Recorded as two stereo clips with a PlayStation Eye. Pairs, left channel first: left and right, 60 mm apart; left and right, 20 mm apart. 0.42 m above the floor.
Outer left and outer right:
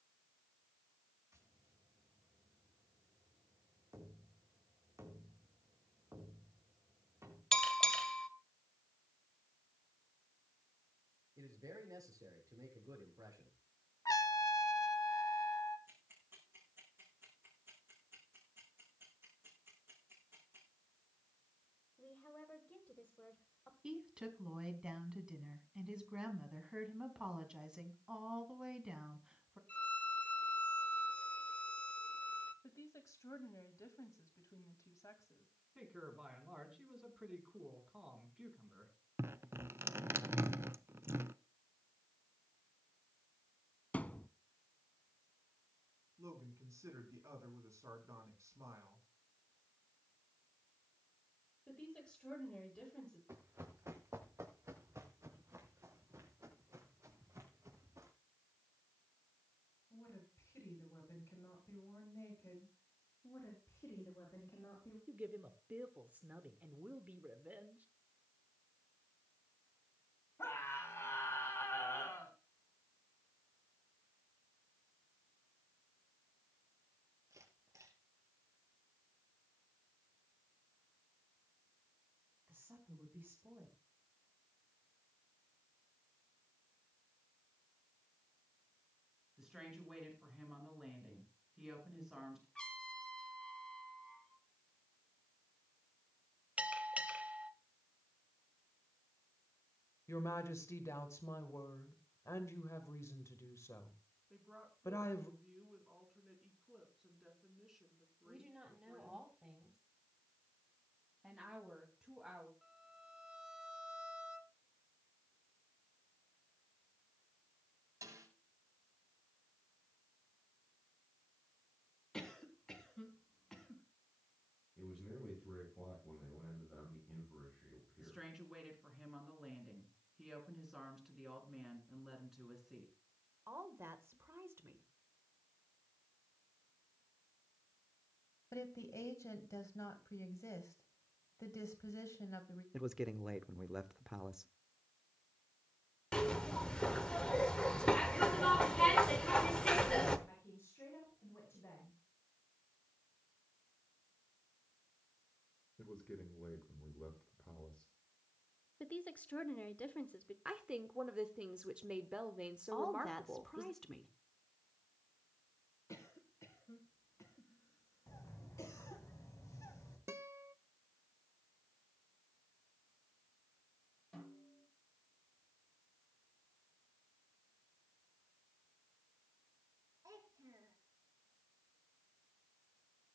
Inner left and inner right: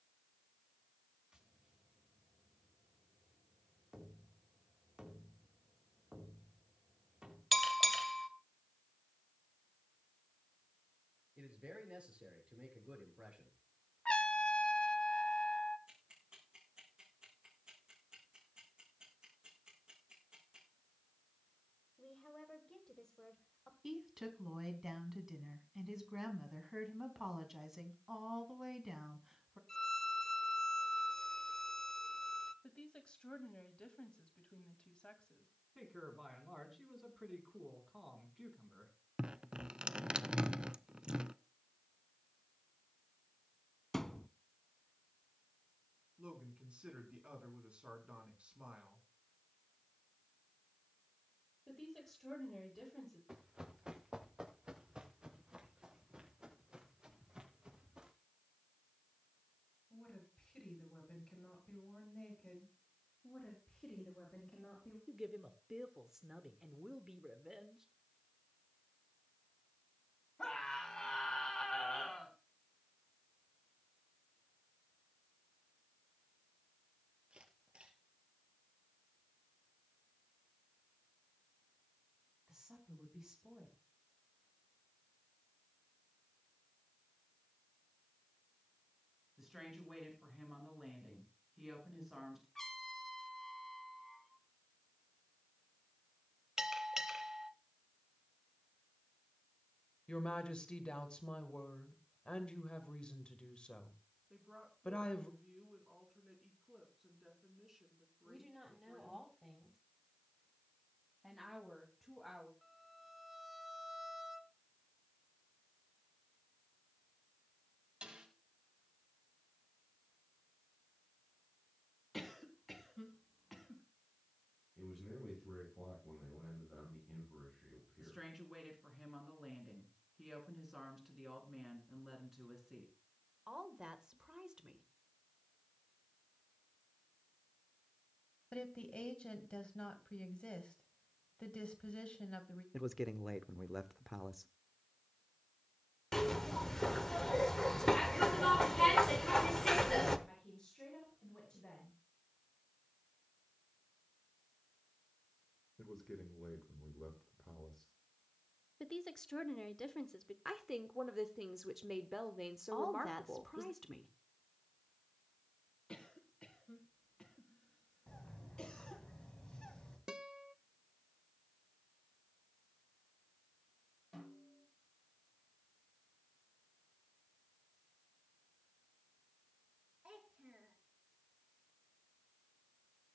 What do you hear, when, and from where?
1.3 s tapping: 55° right (ahead or behind), 4.5 m
7.5 s a bell: 10° left (ahead or behind), 1.4 m
11.4 s a man speaking: 80° right, 7 m
14.1 s a trumpet: 80° left, 1.3 m
15.9 s ticking: 45° right (ahead or behind), 6 m
22.0 s a woman speaking: 25° left (ahead or behind), 2.5 m
23.8 s a woman speaking: 15° right (ahead or behind), 3 m
29.7 s a violin: 25° left (ahead or behind), 0.6 m
32.6 s a woman speaking: 65° left (ahead or behind), 2.5 m
35.8 s a man speaking: 15° right (ahead or behind), 4.5 m
39.2 s dripping: 45° right (ahead or behind), 0.5 m
43.9 s a thud: 25° left (ahead or behind), 0.5 m
46.2 s a man speaking: 65° right (ahead or behind), 4.5 m
51.7 s a woman speaking: 15° left (ahead or behind), 9.5 m
53.3 s running footsteps: 50° right (ahead or behind), 3 m; by 58.1 s 55° right (ahead or behind), 6.5 m
59.9 s a woman speaking: 50° left (ahead or behind), 9 m
63.2 s a woman speaking: 55° left (ahead or behind), 6 m
65.1 s a man speaking: 30° right (ahead or behind), 1.1 m
70.4 s a scream: 45° left (ahead or behind), 5 m
77.3 s a camera shutter: 65° right (ahead or behind), 4 m
82.5 s a woman speaking: 40° right (ahead or behind), 4 m
89.4 s a woman speaking: 10° right (ahead or behind), 6.5 m
92.5 s a trumpet: 15° left (ahead or behind), 3 m
96.6 s a bell: 25° right (ahead or behind), 1.0 m
100.1 s a woman speaking: 55° left (ahead or behind), 1.7 m
104.3 s a woman speaking: 5° right (ahead or behind), 4.5 m
108.2 s a woman speaking: 15° right (ahead or behind), 6.5 m
111.2 s a woman speaking: 10° right (ahead or behind), 3 m
112.6 s a violin: 10° right (ahead or behind), 1.1 m
118.0 s a snare drum: 65° right (ahead or behind), 6.5 m
122.1 s a cough: 10° left (ahead or behind), 3.5 m
124.8 s a man speaking: 15° left (ahead or behind), 9.5 m
128.0 s a woman speaking: 5° right (ahead or behind), 4 m
133.5 s a woman speaking: 45° right (ahead or behind), 1.6 m
138.5 s a woman speaking: 60° left (ahead or behind), 2.5 m
142.7 s a man speaking: 10° right (ahead or behind), 0.8 m
146.1 s a zipper: 15° left (ahead or behind), 1.1 m
150.3 s a woman speaking: 40° left (ahead or behind), 7.5 m
155.8 s a man speaking: 20° left (ahead or behind), 1.7 m
158.8 s a woman speaking: 25° left (ahead or behind), 1.0 m
160.4 s a woman speaking: 20° right (ahead or behind), 0.9 m
162.7 s a woman speaking: 5° left (ahead or behind), 1.0 m
165.9 s a cough: 60° left (ahead or behind), 3.5 m
168.1 s a bird: 60° left (ahead or behind), 2.5 m
170.1 s a guitar: 50° right (ahead or behind), 0.7 m
174.1 s a snare drum: 15° left (ahead or behind), 10 m
180.0 s a child speaking: 75° right (ahead or behind), 5.5 m